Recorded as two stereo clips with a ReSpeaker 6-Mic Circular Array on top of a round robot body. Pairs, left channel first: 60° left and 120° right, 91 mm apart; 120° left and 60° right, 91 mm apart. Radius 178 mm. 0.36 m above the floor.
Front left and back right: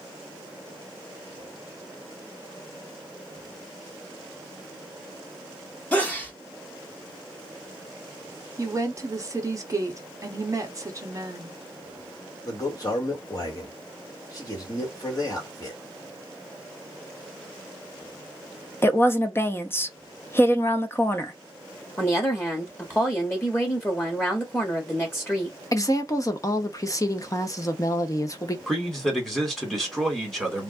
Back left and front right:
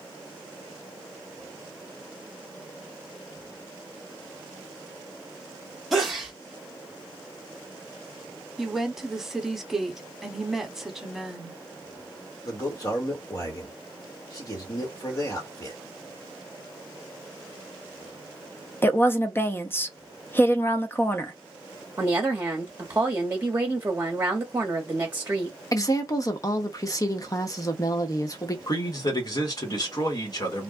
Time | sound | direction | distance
5.9 | a sneeze | 25° left | 1.2 m
8.6 | a woman speaking | 145° right | 1.2 m
12.4 | a man speaking | 85° left | 1.9 m
18.8 | a woman speaking | 85° left | 0.8 m
22.0 | a woman speaking | 5° left | 1.2 m
25.7 | a woman speaking | 90° left | 1.0 m
28.7 | a man speaking | 145° left | 1.8 m